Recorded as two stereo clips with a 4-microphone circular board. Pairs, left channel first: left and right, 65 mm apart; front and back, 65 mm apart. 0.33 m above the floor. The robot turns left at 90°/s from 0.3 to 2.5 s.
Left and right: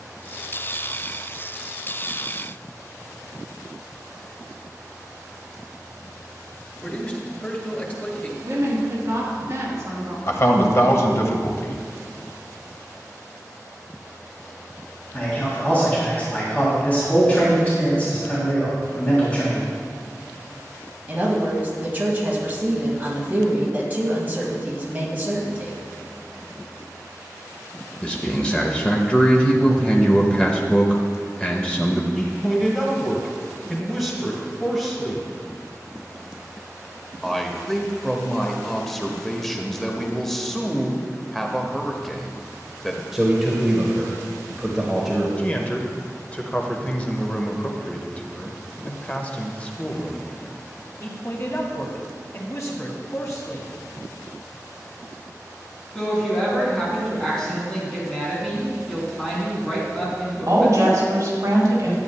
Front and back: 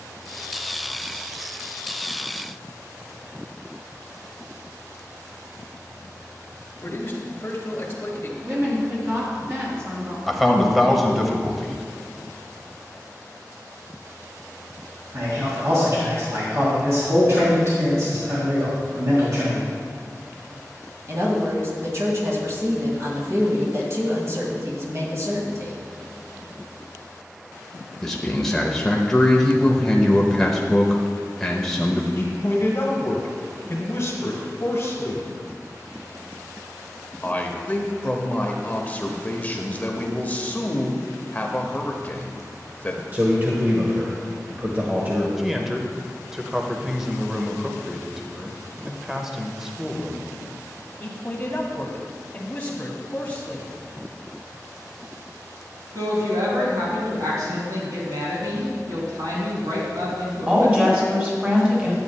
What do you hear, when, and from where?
6.8 s a man speaking: 35° left, 1.8 m
8.4 s a woman speaking: 130° right, 3.5 m
10.3 s a man speaking: 90° left, 1.2 m
15.1 s a man speaking: 155° left, 2.5 m
21.1 s a woman speaking: 145° right, 2 m
28.0 s a man speaking: 70° left, 0.8 m
32.1 s a man speaking: 15° left, 1.8 m
37.2 s a man speaking: 10° left, 1.0 m
43.1 s a man speaking: 170° right, 1.2 m
45.4 s a man speaking: 110° left, 0.9 m
51.0 s a man speaking: 60° left, 2.0 m
56.0 s a woman speaking: 175° left, 3.5 m
60.5 s a woman speaking: 115° right, 3 m